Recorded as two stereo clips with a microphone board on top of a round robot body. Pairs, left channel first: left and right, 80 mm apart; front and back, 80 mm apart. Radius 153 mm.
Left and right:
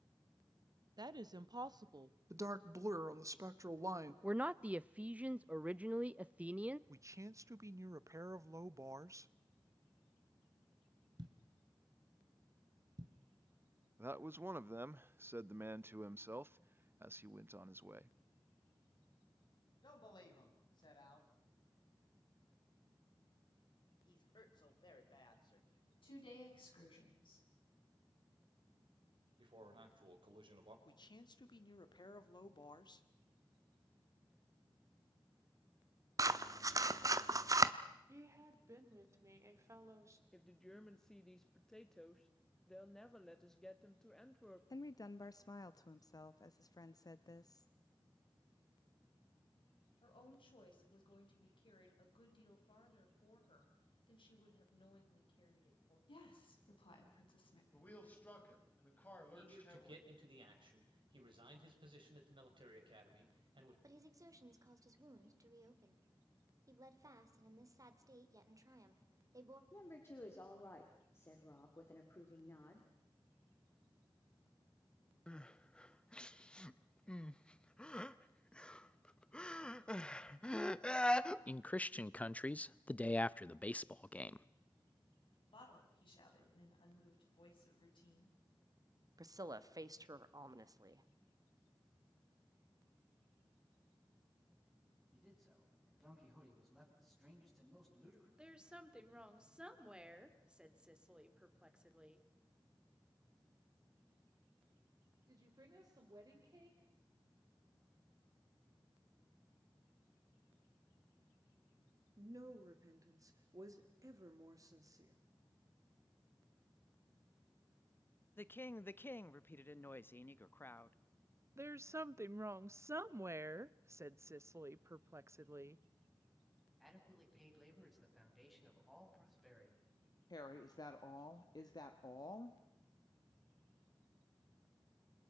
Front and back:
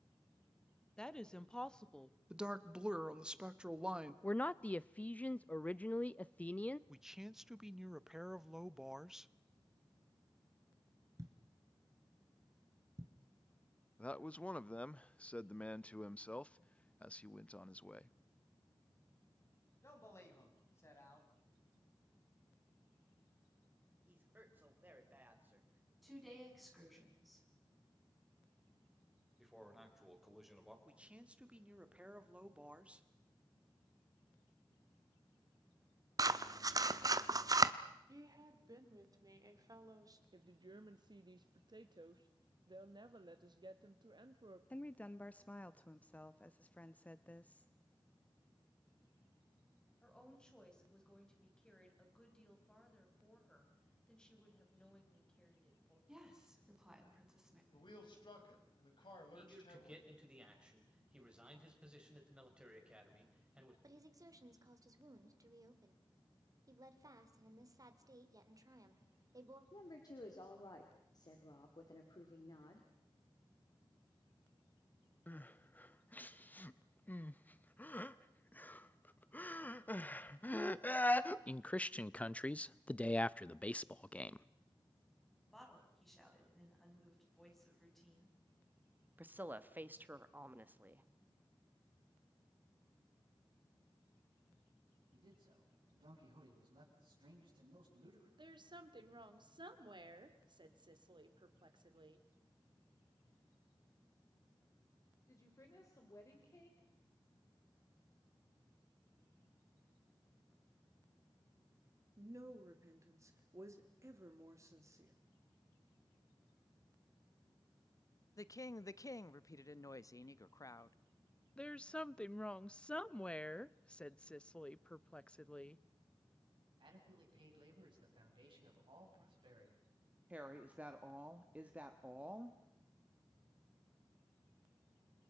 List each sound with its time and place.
1.0 s a woman speaking: 80° right, 1.0 m
2.3 s a woman speaking: 105° right, 1.4 m
4.2 s a man speaking: 45° right, 0.6 m
6.9 s a man speaking: 100° right, 0.7 m
11.2 s a thud: 125° right, 1.6 m
14.0 s a man speaking: 60° right, 0.6 m
19.8 s a man speaking: 55° left, 4.5 m
24.1 s a man speaking: 115° left, 4 m
26.0 s a woman speaking: 90° left, 6.5 m
29.4 s a man speaking: 90° right, 4 m
30.9 s a man speaking: 105° left, 2.0 m
36.2 s scissors: 140° right, 0.9 m
38.1 s a woman speaking: 140° right, 3 m
40.3 s a woman speaking: 175° left, 1.1 m
44.7 s a woman speaking: 70° left, 0.8 m
50.0 s a woman speaking: 80° left, 5 m
56.1 s a woman speaking: 100° left, 5.5 m
57.7 s a man speaking: 20° left, 5.5 m
59.4 s a man speaking: 100° right, 5 m
63.8 s a woman speaking: 135° right, 2.5 m
69.7 s a woman speaking: 30° left, 3 m
75.3 s crying: 30° left, 1.1 m
81.5 s a man speaking: 45° left, 0.6 m
85.5 s a woman speaking: 85° left, 7 m
89.2 s a woman speaking: 120° right, 1.2 m
95.1 s a man speaking: 175° right, 6.5 m
98.4 s a woman speaking: 170° right, 2.5 m
105.3 s a woman speaking: 50° right, 2.5 m
112.2 s a woman speaking: 130° right, 1.7 m
118.4 s a woman speaking: 30° left, 0.8 m
121.6 s a woman speaking: 65° right, 0.6 m
126.8 s a man speaking: straight behind, 6.5 m
130.3 s a woman speaking: 110° left, 1.5 m